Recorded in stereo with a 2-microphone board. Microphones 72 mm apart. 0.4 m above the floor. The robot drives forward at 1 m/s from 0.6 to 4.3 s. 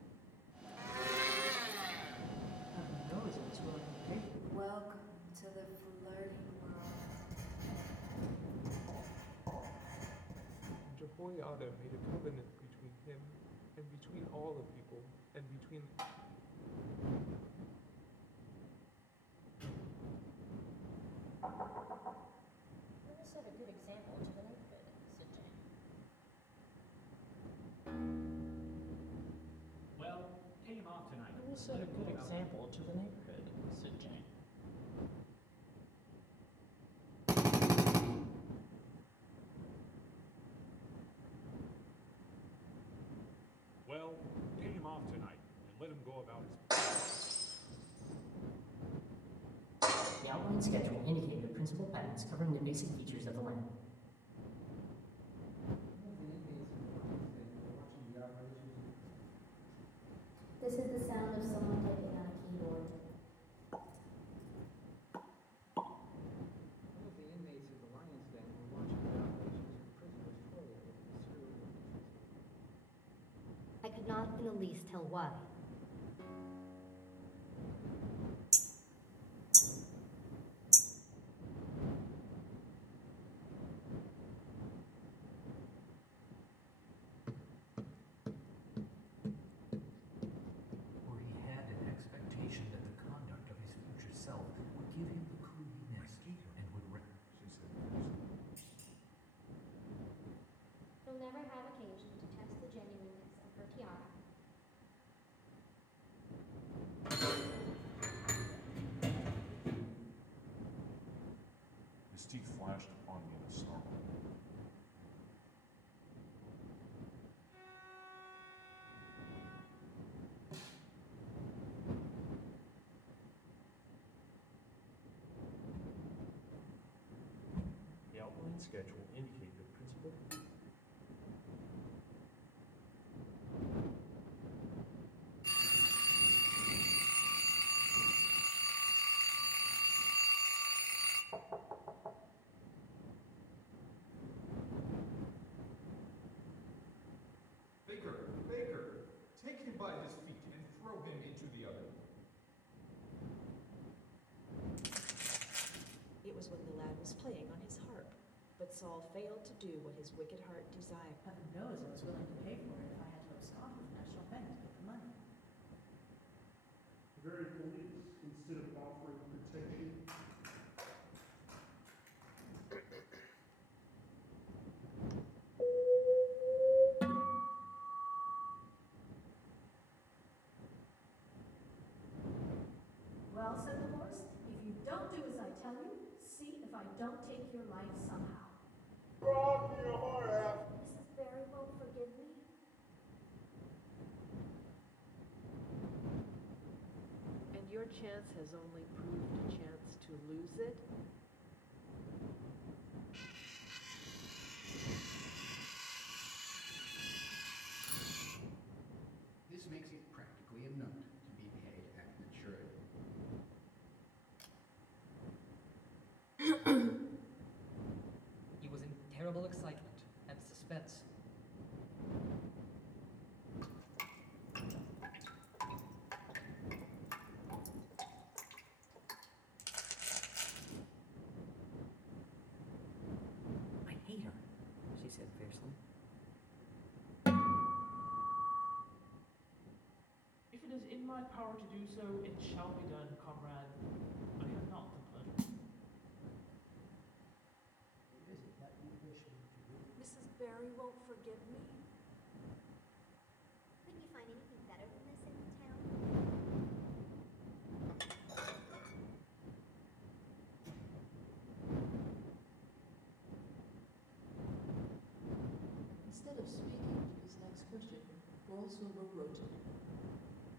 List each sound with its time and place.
0.8 s a blender: 40° right (ahead or behind), 0.7 m; by 2.3 s 15° right (ahead or behind), 1.5 m
2.7 s a woman speaking: 70° right (ahead or behind), 2.5 m; by 4.3 s 55° right (ahead or behind), 3 m
4.4 s a woman speaking: 70° right (ahead or behind), 3.5 m
6.8 s writing: 45° right (ahead or behind), 6.5 m
10.8 s a woman speaking: 20° left (ahead or behind), 0.8 m
16.0 s tapping: 65° right (ahead or behind), 1.5 m
19.6 s an explosion: 20° left (ahead or behind), 4 m
21.4 s knocking: 45° left (ahead or behind), 5.5 m
23.1 s a woman speaking: 45° right (ahead or behind), 2.5 m
27.9 s a guitar: 25° right (ahead or behind), 6 m
30.0 s a man speaking: 25° left (ahead or behind), 5.5 m
31.4 s a woman speaking: 50° left (ahead or behind), 1.8 m
37.3 s a drill: 50° right (ahead or behind), 1.3 m
43.9 s a man speaking: 5° right (ahead or behind), 0.8 m
46.7 s breaking glass: 75° right (ahead or behind), 9.5 m
50.2 s a man speaking: 75° right (ahead or behind), 4.5 m
56.0 s a man speaking: 45° right (ahead or behind), 8.5 m
59.0 s typing on a keyboard: 55° right (ahead or behind), 6 m
63.7 s a pop: 35° left (ahead or behind), 1.1 m
66.9 s a man speaking: 55° left (ahead or behind), 3.5 m
73.8 s a woman speaking: 20° left (ahead or behind), 1.1 m
76.2 s a guitar: 75° left (ahead or behind), 2.5 m
78.5 s hammering: 55° right (ahead or behind), 0.5 m
87.3 s footsteps: 15° right (ahead or behind), 1.5 m; by 90.8 s 75° left (ahead or behind), 1.1 m
91.0 s a man speaking: 55° right (ahead or behind), 3 m
96.0 s a man speaking: 35° right (ahead or behind), 1.8 m
98.6 s a clunk: 40° right (ahead or behind), 4 m
101.1 s a woman speaking: 15° left (ahead or behind), 1.9 m
107.0 s a bell: 5° left (ahead or behind), 4.5 m
112.1 s a man speaking: 50° right (ahead or behind), 1.9 m
117.5 s a violin: 45° right (ahead or behind), 5 m
120.5 s a snare drum: 60° right (ahead or behind), 1.5 m
125.7 s a whoosh: 30° right (ahead or behind), 3 m
128.1 s a man speaking: 35° left (ahead or behind), 1.5 m
130.3 s dishes clattering: 20° left (ahead or behind), 0.7 m
135.4 s a phone ringing: 65° left (ahead or behind), 0.8 m
141.3 s knocking: 35° right (ahead or behind), 0.7 m
147.9 s a man speaking: 55° right (ahead or behind), 4 m
154.8 s crumpling: 30° left (ahead or behind), 2.5 m
156.2 s a woman speaking: 10° left (ahead or behind), 1.3 m
161.2 s a woman speaking: 25° left (ahead or behind), 7.5 m
167.2 s a man speaking: 45° right (ahead or behind), 4 m
170.1 s running footsteps: 30° right (ahead or behind), 9 m; by 172.6 s 35° right (ahead or behind), 8 m
172.7 s throat clearing: 45° left (ahead or behind), 0.7 m
175.6 s an alarm: 45° left (ahead or behind), 2.5 m
177.0 s a guitar: 20° left (ahead or behind), 2.5 m
183.3 s a woman speaking: 35° left (ahead or behind), 8.5 m
189.2 s a shout: 15° right (ahead or behind), 0.8 m
190.8 s a woman speaking: 25° left (ahead or behind), 1.9 m
197.5 s a woman speaking: 20° right (ahead or behind), 0.8 m
203.1 s cutlery clinking: centre (ahead or behind), 0.7 m
207.8 s a dropped coin: 65° left (ahead or behind), 1.2 m
209.5 s a man speaking: 20° left (ahead or behind), 6.5 m
214.4 s a camera shutter: 25° left (ahead or behind), 1.1 m
216.4 s throat clearing: 35° right (ahead or behind), 0.7 m
218.6 s a man speaking: 10° left (ahead or behind), 1.3 m
223.6 s dripping: 45° left (ahead or behind), 1.4 m
229.6 s crumpling: 45° left (ahead or behind), 1.8 m
233.9 s a man speaking: 25° right (ahead or behind), 1.1 m
237.3 s a guitar: 65° left (ahead or behind), 1.1 m
240.5 s a woman speaking: 20° right (ahead or behind), 3.5 m
245.4 s a snare drum: 20° right (ahead or behind), 0.9 m
248.1 s a man speaking: 65° right (ahead or behind), 3.5 m
250.0 s a woman speaking: 5° right (ahead or behind), 1.1 m
253.9 s a woman speaking: 35° left (ahead or behind), 3 m
257.9 s dishes clattering: 60° left (ahead or behind), 0.9 m
260.6 s an explosion: 65° right (ahead or behind), 4 m
266.1 s a woman speaking: 60° right (ahead or behind), 4.5 m